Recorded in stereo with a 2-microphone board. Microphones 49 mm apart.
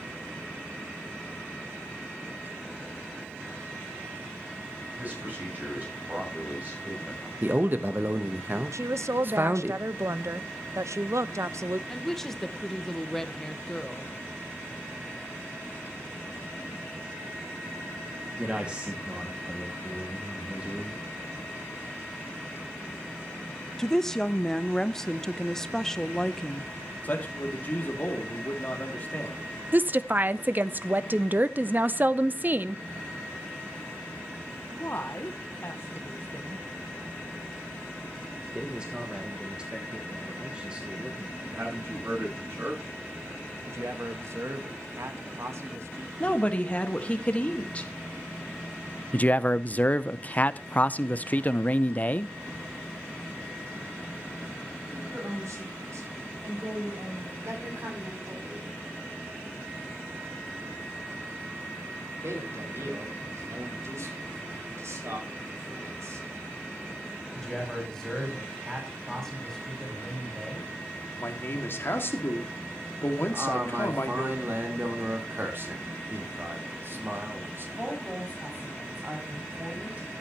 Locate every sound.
5.0 s a man speaking: 35° right (ahead or behind), 7.5 m
7.4 s a man speaking: 45° right (ahead or behind), 0.8 m
8.7 s a woman speaking: 80° right, 0.6 m
11.9 s a woman speaking: 5° left (ahead or behind), 1.2 m
18.4 s a man speaking: 25° right (ahead or behind), 1.9 m
23.8 s a woman speaking: 10° left (ahead or behind), 0.7 m
27.0 s a man speaking: 35° left (ahead or behind), 2.5 m
29.7 s a woman speaking: 40° right (ahead or behind), 0.6 m
34.7 s a woman speaking: 50° left (ahead or behind), 1.0 m
38.5 s a man speaking: 20° right (ahead or behind), 1.4 m
41.4 s a man speaking: 45° right (ahead or behind), 9.5 m
43.7 s a man speaking: 65° right (ahead or behind), 1.4 m
46.2 s a woman speaking: 30° left (ahead or behind), 1.4 m
49.1 s a man speaking: 35° left (ahead or behind), 0.5 m
54.9 s a woman speaking: 80° right, 6 m
57.4 s a woman speaking: 75° right (ahead or behind), 7 m
62.2 s a man speaking: 70° right (ahead or behind), 5.5 m
67.3 s a man speaking: centre (ahead or behind), 5 m
71.2 s a man speaking: 50° left (ahead or behind), 1.9 m
73.3 s a man speaking: 50° right (ahead or behind), 3.5 m
77.8 s a woman speaking: 35° right (ahead or behind), 5.5 m